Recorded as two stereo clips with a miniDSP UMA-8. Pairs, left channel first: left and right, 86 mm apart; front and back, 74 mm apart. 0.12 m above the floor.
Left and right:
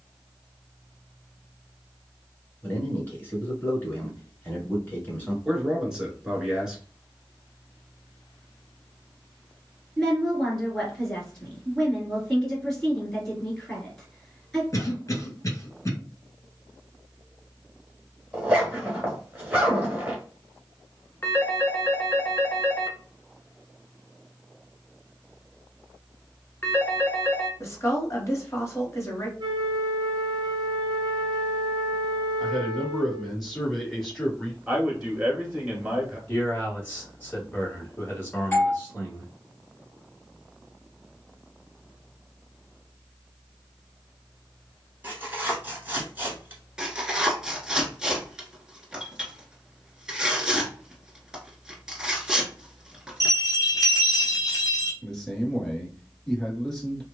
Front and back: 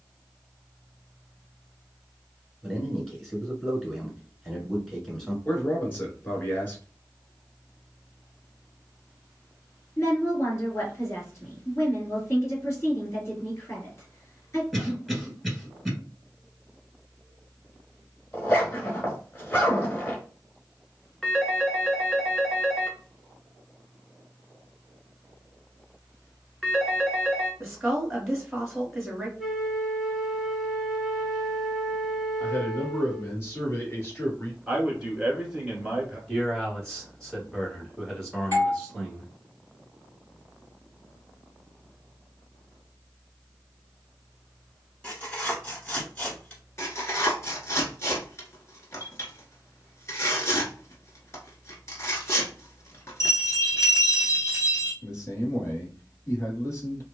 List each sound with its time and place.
2.6 s a man speaking: 80° left, 1.6 m
5.5 s a man speaking: 15° right, 1.5 m
10.0 s a woman speaking: 10° left, 1.9 m
14.7 s a cough: 90° left, 1.6 m
18.3 s a zipper: 40° right, 1.6 m
21.2 s a phone ringing: 85° left, 0.8 m
27.6 s a woman speaking: 95° left, 1.3 m
29.4 s a flute: 90° right, 0.8 m
32.4 s a man speaking: 5° left, 1.7 m
34.7 s a man speaking: 120° right, 1.0 m
36.3 s a man speaking: 70° left, 1.3 m
38.5 s a doorbell: 40° left, 1.7 m
45.0 s tearing paper: 50° right, 1.1 m
46.8 s tearing paper: 15° right, 0.9 m
53.2 s a bell: 45° left, 0.9 m
55.0 s a man speaking: 10° left, 1.5 m